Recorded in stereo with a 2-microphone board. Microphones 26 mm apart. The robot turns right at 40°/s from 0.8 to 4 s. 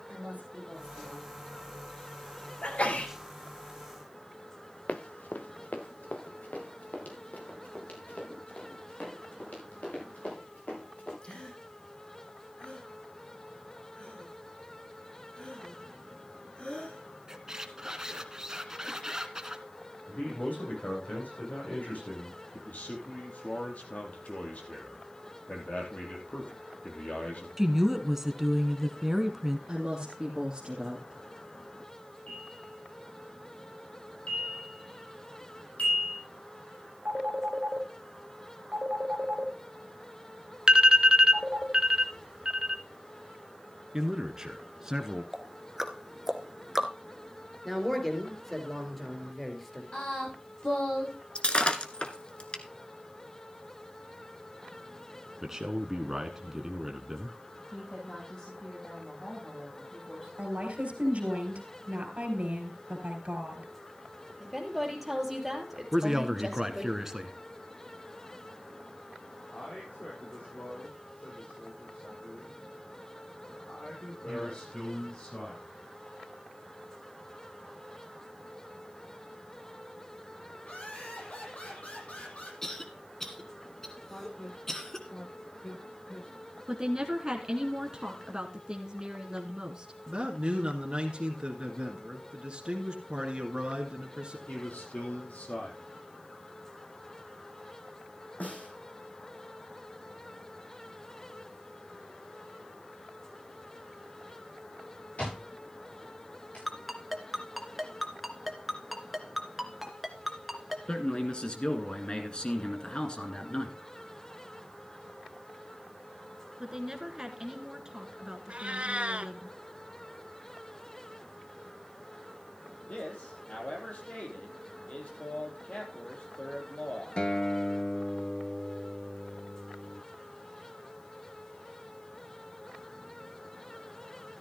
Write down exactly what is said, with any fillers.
Read most of the contents, but not interesting. It was simply Florence Mount Joy's tale, and that made it perfect in the eyes of... She knew it was the doing of the fairy prince. I must be bolstered up. In literature, several... Now, Morgan, said Long John very sternly. Apple. But shall we be right in getting rid of them? He could not disappear down the hall, however. Our life has been joined, not by man, but by God. If anybody tells you that, it's Where's the elder? He cried good. furiously. I expected this line, said the soldier softly. I think they are still inside. But they never had any more talk about the things Mary loved most. About noon on the nineteenth of November, the distinguished party arrived in a precipice. He was still inside. Certainly, Missus Gilroy may have seen him at the house on that night. But they never had any more talk about the things Mary loved. This, however stated, is called Kepler's third law.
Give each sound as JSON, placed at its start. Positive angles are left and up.
{"t": 0.1, "sound": "a woman speaking", "side_deg": -75, "distance_m": 8.5}
{"t": 2.6, "sound": "a sneeze", "side_deg": 45, "distance_m": 3.0}
{"t": 4.9, "sound": "running footsteps", "side_deg": 65, "distance_m": 1.2}
{"t": 11.2, "sound": "a gasp", "side_deg": 40, "distance_m": 7.0}
{"t": 17.3, "sound": "a squeak", "side_deg": -20, "distance_m": 1.0}
{"t": 20.1, "sound": "a man speaking", "side_deg": 80, "distance_m": 7.0}
{"t": 22.5, "sound": "a man speaking", "side_deg": 65, "distance_m": 3.5}
{"t": 27.6, "sound": "a woman speaking", "side_deg": -15, "distance_m": 1.2}
{"t": 29.7, "sound": "a woman speaking", "side_deg": -15, "distance_m": 2.5}
{"t": 32.3, "sound": "a bell", "side_deg": 55, "distance_m": 6.0}
{"t": 37.0, "sound": "a phone ringing", "side_deg": -40, "distance_m": 1.4}
{"t": 40.7, "sound": "an alarm", "side_deg": -35, "distance_m": 0.9}
{"t": 43.9, "sound": "a man speaking", "side_deg": -20, "distance_m": 1.3}
{"t": 45.3, "sound": "ticking", "side_deg": -15, "distance_m": 0.9}
{"t": 47.6, "sound": "a man speaking", "side_deg": 5, "distance_m": 3.0}
{"t": 49.9, "sound": "singing", "side_deg": 45, "distance_m": 6.5}
{"t": 51.4, "sound": "breaking glass", "side_deg": 40, "distance_m": 1.1}
{"t": 55.4, "sound": "a man speaking", "side_deg": -15, "distance_m": 1.1}
{"t": 57.7, "sound": "a woman speaking", "side_deg": 25, "distance_m": 9.0}
{"t": 60.4, "sound": "a woman speaking", "side_deg": -55, "distance_m": 3.5}
{"t": 64.4, "sound": "a woman speaking", "side_deg": -5, "distance_m": 4.0}
{"t": 65.9, "sound": "a man speaking", "side_deg": -15, "distance_m": 1.3}
{"t": 69.5, "sound": "a man speaking", "side_deg": 75, "distance_m": 6.5}
{"t": 74.2, "sound": "a man speaking", "side_deg": 35, "distance_m": 6.5}
{"t": 80.6, "sound": "laughter", "side_deg": 50, "distance_m": 5.0}
{"t": 82.6, "sound": "a cough", "side_deg": 20, "distance_m": 1.3}
{"t": 84.1, "sound": "a woman speaking", "side_deg": 75, "distance_m": 7.0}
{"t": 86.7, "sound": "a woman speaking", "side_deg": -30, "distance_m": 1.2}
{"t": 90.1, "sound": "a man speaking", "side_deg": -40, "distance_m": 1.8}
{"t": 94.5, "sound": "a man speaking", "side_deg": 70, "distance_m": 4.5}
{"t": 98.4, "sound": "a snare drum", "side_deg": 75, "distance_m": 3.5}
{"t": 105.2, "sound": "an alarm clock", "side_deg": 60, "distance_m": 8.0}
{"t": 106.7, "sound": "a ringtone", "side_deg": -5, "distance_m": 1.4}
{"t": 110.9, "sound": "a man speaking", "side_deg": 40, "distance_m": 1.7}
{"t": 116.6, "sound": "a woman speaking", "side_deg": -20, "distance_m": 1.7}
{"t": 118.5, "sound": "a cat meowing", "side_deg": -50, "distance_m": 0.7}
{"t": 122.9, "sound": "a man speaking", "side_deg": 55, "distance_m": 3.5}
{"t": 127.2, "sound": "a guitar", "side_deg": 40, "distance_m": 0.6}